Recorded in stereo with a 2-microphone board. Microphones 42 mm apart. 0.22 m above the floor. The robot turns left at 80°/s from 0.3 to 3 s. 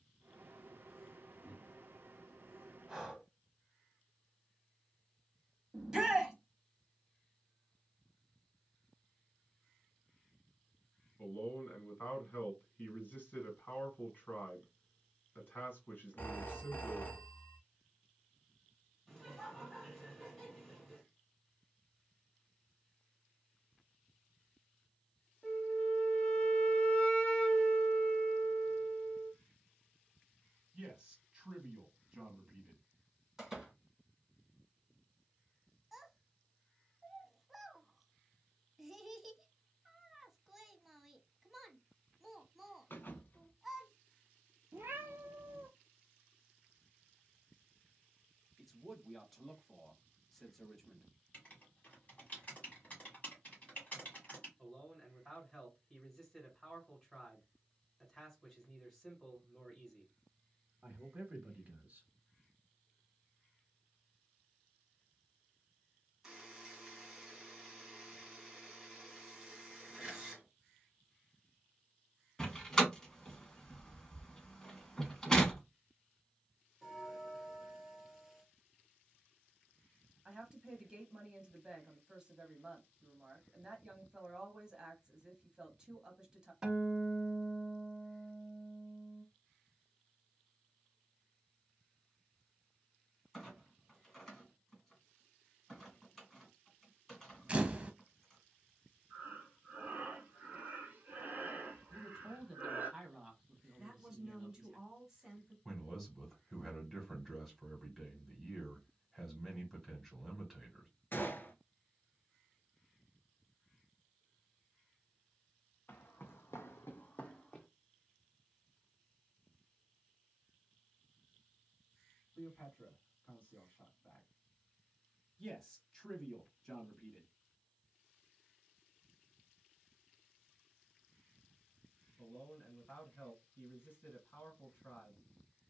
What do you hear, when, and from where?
1.4 s a microwave: 40° right (ahead or behind), 1.1 m
2.9 s breathing: 10° right (ahead or behind), 0.8 m
5.7 s a shout: 15° right (ahead or behind), 1.1 m
11.2 s a man speaking: 45° left (ahead or behind), 2.0 m
16.2 s a phone ringing: 45° left (ahead or behind), 0.9 m
19.1 s laughter: 5° left (ahead or behind), 1.3 m
25.4 s a flute: 30° left (ahead or behind), 0.8 m
30.7 s a man speaking: 20° right (ahead or behind), 1.6 m
33.4 s a door slam: 5° right (ahead or behind), 1.6 m
35.9 s a child speaking: 5° right (ahead or behind), 0.7 m
42.9 s a thud: 50° left (ahead or behind), 0.8 m
44.7 s a cat meowing: 60° right (ahead or behind), 0.6 m
48.6 s a man speaking: 5° left (ahead or behind), 0.9 m
51.3 s writing: 30° left (ahead or behind), 1.6 m
54.6 s a man speaking: 10° left (ahead or behind), 2 m
60.8 s a man speaking: 30° right (ahead or behind), 1.1 m
66.2 s a buzzer: 10° right (ahead or behind), 1.5 m
72.4 s a door slam: 15° left (ahead or behind), 1.0 m
76.8 s a bell: 5° right (ahead or behind), 0.6 m
80.2 s a woman speaking: 20° right (ahead or behind), 1.0 m
86.6 s a guitar: 20° right (ahead or behind), 0.6 m
93.3 s a clunk: 5° left (ahead or behind), 2 m
97.5 s a camera shutter: 30° right (ahead or behind), 0.6 m
99.1 s breathing: 45° right (ahead or behind), 0.8 m
101.9 s a man speaking: 10° right (ahead or behind), 1.0 m
103.8 s a woman speaking: 15° right (ahead or behind), 1.2 m
105.7 s a man speaking: centre (ahead or behind), 1.7 m
111.1 s a gunshot: 50° left (ahead or behind), 0.6 m
115.9 s footsteps: 50° left (ahead or behind), 0.8 m; by 117.7 s 15° left (ahead or behind), 0.8 m
122.3 s a man speaking: 30° left (ahead or behind), 1.8 m
125.4 s a man speaking: 10° left (ahead or behind), 1.0 m
132.2 s a man speaking: 45° left (ahead or behind), 2 m